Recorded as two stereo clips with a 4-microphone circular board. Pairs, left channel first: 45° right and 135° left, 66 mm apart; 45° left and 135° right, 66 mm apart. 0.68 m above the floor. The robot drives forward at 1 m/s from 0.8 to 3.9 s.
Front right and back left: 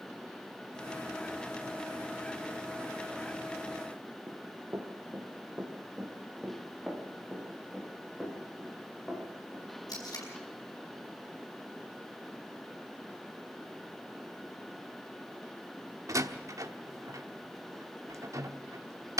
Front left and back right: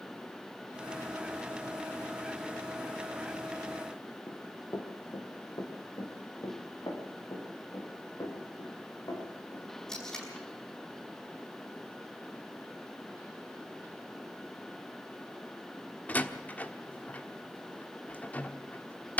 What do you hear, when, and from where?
4.3 s running footsteps: 85° left, 4 m; by 9.6 s 30° left, 10 m
9.9 s tape being pulled: 35° right, 9 m
16.1 s a door slam: 110° left, 1.2 m